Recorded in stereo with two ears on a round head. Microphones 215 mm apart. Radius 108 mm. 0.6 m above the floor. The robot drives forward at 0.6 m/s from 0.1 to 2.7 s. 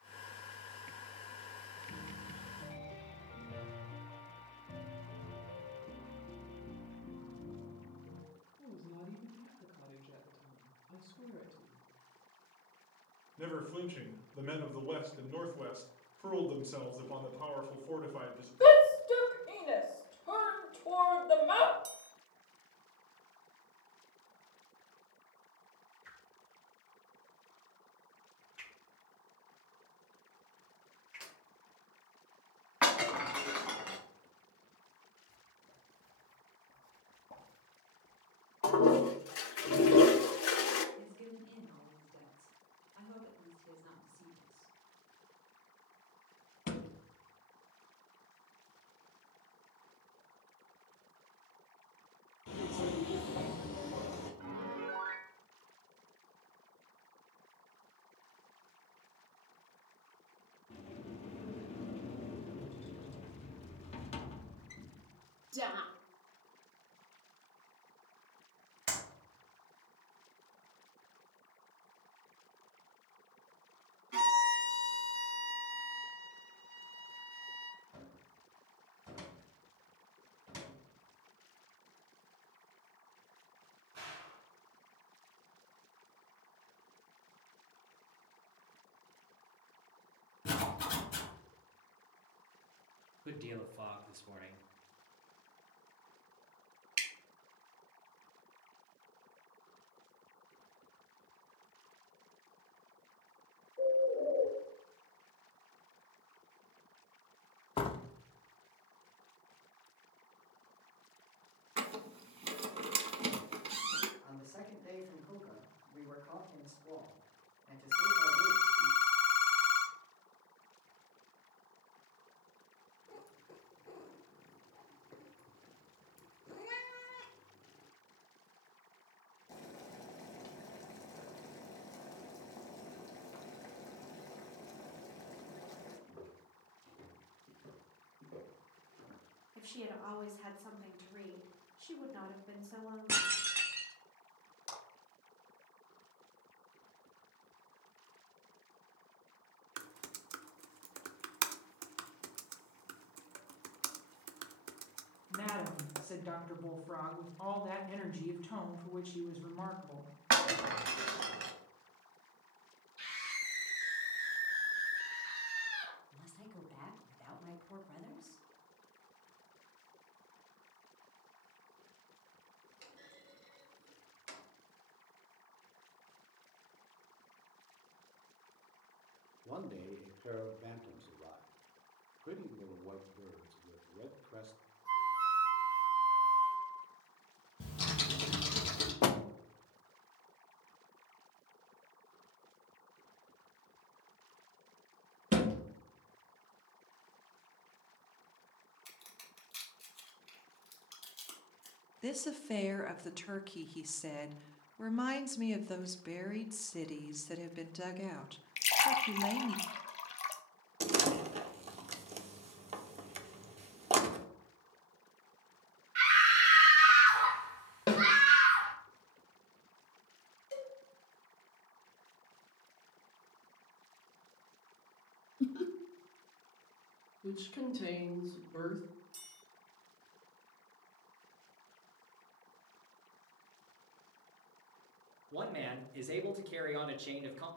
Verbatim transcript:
I swear it to you. Never flinching, the men of the west and northwest hurled themselves upon the powerful fortified district. Mister Penis, turn toward the mouth! Down. Good deal of fog this morning. On the second day from Koka, we were caught in a squall, and to save our route, if she had always had something to read, she would not have been so lonely. Madam, said Doctor Bullfrog with all that energy of tone for which he was remarkable. Must I go back without my poor brothers? One day, a pair of bantams arrived, pretty little white birds with red crest. This affair of the turkey, he said, reminds me of those buried cities that have been dug out. Turkey-Lane. Which contains birth. One man is able to carry on a chain of comp-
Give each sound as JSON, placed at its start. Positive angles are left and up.
{"t": 1.9, "sound": "a piano", "side_deg": 20, "distance_m": 1.4}
{"t": 8.6, "sound": "a woman speaking", "side_deg": 40, "distance_m": 4.5}
{"t": 13.4, "sound": "a man speaking", "side_deg": -10, "distance_m": 2.5}
{"t": 18.6, "sound": "a shout", "side_deg": 20, "distance_m": 1.9}
{"t": 21.9, "sound": "a chime", "side_deg": -50, "distance_m": 1.1}
{"t": 26.1, "sound": "a whoosh", "side_deg": -5, "distance_m": 2.0}
{"t": 32.8, "sound": "breaking glass", "side_deg": -5, "distance_m": 2.5}
{"t": 35.3, "sound": "writing", "side_deg": 35, "distance_m": 2.5}
{"t": 38.6, "sound": "a toilet flushing", "side_deg": 60, "distance_m": 0.9}
{"t": 41.0, "sound": "a woman speaking", "side_deg": -55, "distance_m": 2.5}
{"t": 46.7, "sound": "a thud", "side_deg": 35, "distance_m": 1.2}
{"t": 52.5, "sound": "footsteps", "side_deg": 60, "distance_m": 1.0}
{"t": 54.4, "sound": "a piano", "side_deg": -75, "distance_m": 0.9}
{"t": 60.7, "sound": "a sliding door", "side_deg": 25, "distance_m": 0.7}
{"t": 65.5, "sound": "a woman speaking", "side_deg": -15, "distance_m": 1.2}
{"t": 68.9, "sound": "a clap", "side_deg": -45, "distance_m": 2.0}
{"t": 74.1, "sound": "a violin", "side_deg": -45, "distance_m": 3.0}
{"t": 77.9, "sound": "a cupboard door", "side_deg": -15, "distance_m": 4.0}
{"t": 83.9, "sound": "a gunshot", "side_deg": -45, "distance_m": 3.0}
{"t": 90.5, "sound": "a zipper", "side_deg": 45, "distance_m": 3.5}
{"t": 93.2, "sound": "a man speaking", "side_deg": -35, "distance_m": 1.2}
{"t": 97.0, "sound": "dripping", "side_deg": -75, "distance_m": 1.2}
{"t": 103.8, "sound": "a bird", "side_deg": 20, "distance_m": 4.0}
{"t": 107.8, "sound": "a door slam", "side_deg": 25, "distance_m": 0.6}
{"t": 111.8, "sound": "a squeak", "side_deg": -25, "distance_m": 0.5}
{"t": 114.2, "sound": "a man speaking", "side_deg": -10, "distance_m": 4.5}
{"t": 117.9, "sound": "a phone ringing", "side_deg": 75, "distance_m": 1.0}
{"t": 123.1, "sound": "a cat meowing", "side_deg": 15, "distance_m": 1.0}
{"t": 129.5, "sound": "boiling", "side_deg": 15, "distance_m": 1.2}
{"t": 136.1, "sound": "footsteps", "side_deg": -15, "distance_m": 3.0}
{"t": 139.6, "sound": "a woman speaking", "side_deg": -15, "distance_m": 3.5}
{"t": 143.1, "sound": "dishes clattering", "side_deg": -10, "distance_m": 0.8}
{"t": 144.7, "sound": "a clap", "side_deg": 40, "distance_m": 5.0}
{"t": 149.8, "sound": "typing on a keyboard", "side_deg": -80, "distance_m": 0.6}
{"t": 155.3, "sound": "a woman speaking", "side_deg": 5, "distance_m": 1.4}
{"t": 160.3, "sound": "breaking glass", "side_deg": -55, "distance_m": 1.2}
{"t": 163.0, "sound": "a scream", "side_deg": -40, "distance_m": 3.5}
{"t": 166.1, "sound": "a woman speaking", "side_deg": 5, "distance_m": 3.0}
{"t": 172.8, "sound": "a clunk", "side_deg": -45, "distance_m": 1.5}
{"t": 179.4, "sound": "a man speaking", "side_deg": -25, "distance_m": 1.2}
{"t": 184.8, "sound": "a flute", "side_deg": -20, "distance_m": 4.0}
{"t": 187.6, "sound": "typing on a keyboard", "side_deg": 20, "distance_m": 3.0}
{"t": 189.0, "sound": "a door slam", "side_deg": 60, "distance_m": 0.7}
{"t": 195.3, "sound": "a thud", "side_deg": -35, "distance_m": 1.9}
{"t": 198.8, "sound": "a crack", "side_deg": 0, "distance_m": 2.5}
{"t": 202.0, "sound": "a woman speaking", "side_deg": 0, "distance_m": 0.6}
{"t": 208.6, "sound": "a splash", "side_deg": 30, "distance_m": 0.6}
{"t": 210.8, "sound": "a door slam", "side_deg": -30, "distance_m": 0.7}
{"t": 215.9, "sound": "a scream", "side_deg": -70, "distance_m": 2.0}
{"t": 217.9, "sound": "a snare drum", "side_deg": 20, "distance_m": 1.5}
{"t": 220.5, "sound": "a cowbell", "side_deg": 45, "distance_m": 2.5}
{"t": 225.4, "sound": "laughter", "side_deg": 30, "distance_m": 0.9}
{"t": 227.2, "sound": "a woman speaking", "side_deg": 15, "distance_m": 1.7}
{"t": 229.1, "sound": "a chime", "side_deg": -50, "distance_m": 4.5}
{"t": 235.3, "sound": "a man speaking", "side_deg": -50, "distance_m": 1.1}